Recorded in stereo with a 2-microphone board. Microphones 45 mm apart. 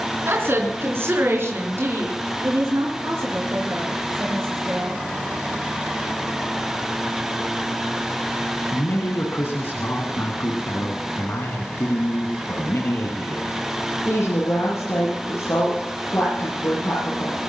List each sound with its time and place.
0.2 s a woman speaking: 60° right (ahead or behind), 3.5 m; by 2.1 s 65° right (ahead or behind), 5 m
2.4 s a woman speaking: 65° right (ahead or behind), 4.5 m
8.7 s a man speaking: 65° left (ahead or behind), 2 m
14.1 s a woman speaking: 80° left, 8.5 m